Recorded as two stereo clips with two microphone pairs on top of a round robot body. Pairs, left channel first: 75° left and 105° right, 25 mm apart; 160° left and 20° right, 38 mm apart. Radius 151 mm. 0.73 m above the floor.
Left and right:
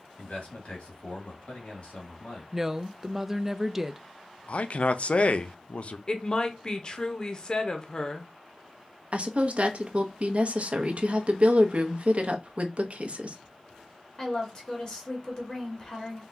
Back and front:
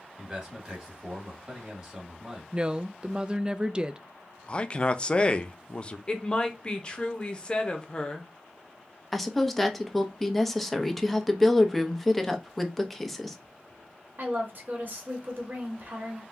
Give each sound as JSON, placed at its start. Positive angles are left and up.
{"t": 0.2, "sound": "a man speaking", "azimuth_deg": 45, "distance_m": 2.5}
{"t": 2.5, "sound": "a woman speaking", "azimuth_deg": -50, "distance_m": 0.5}
{"t": 4.5, "sound": "a man speaking", "azimuth_deg": 100, "distance_m": 0.7}
{"t": 6.1, "sound": "a woman speaking", "azimuth_deg": 110, "distance_m": 0.9}
{"t": 9.1, "sound": "a woman speaking", "azimuth_deg": -115, "distance_m": 1.0}
{"t": 14.2, "sound": "a woman speaking", "azimuth_deg": 10, "distance_m": 2.0}